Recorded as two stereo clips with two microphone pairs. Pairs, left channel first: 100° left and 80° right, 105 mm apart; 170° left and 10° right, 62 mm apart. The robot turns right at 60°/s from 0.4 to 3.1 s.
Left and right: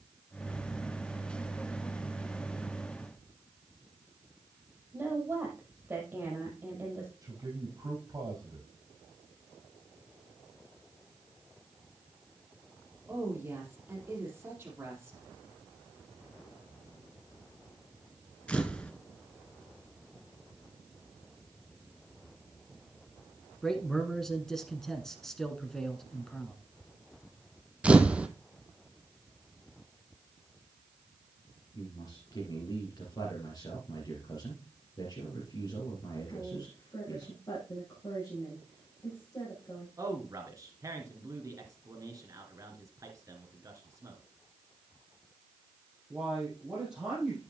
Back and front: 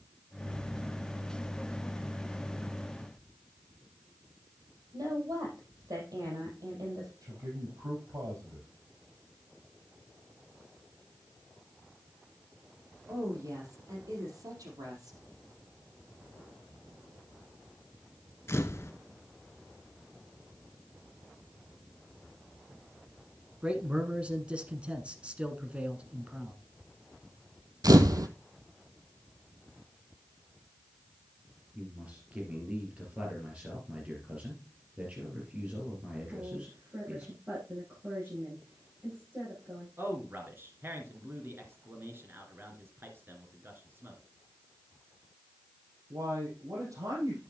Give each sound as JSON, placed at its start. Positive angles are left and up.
{"t": 4.9, "sound": "a woman speaking", "azimuth_deg": -10, "distance_m": 5.5}
{"t": 7.2, "sound": "a man speaking", "azimuth_deg": -25, "distance_m": 4.0}
{"t": 13.1, "sound": "a woman speaking", "azimuth_deg": -15, "distance_m": 4.5}
{"t": 18.5, "sound": "a camera shutter", "azimuth_deg": 175, "distance_m": 0.8}
{"t": 23.6, "sound": "a man speaking", "azimuth_deg": 15, "distance_m": 1.1}
{"t": 27.8, "sound": "a camera shutter", "azimuth_deg": -5, "distance_m": 0.7}
{"t": 31.8, "sound": "a man speaking", "azimuth_deg": 55, "distance_m": 3.0}
{"t": 36.3, "sound": "a woman speaking", "azimuth_deg": 40, "distance_m": 6.5}
{"t": 40.0, "sound": "a man speaking", "azimuth_deg": -45, "distance_m": 2.5}
{"t": 46.1, "sound": "a man speaking", "azimuth_deg": 5, "distance_m": 4.0}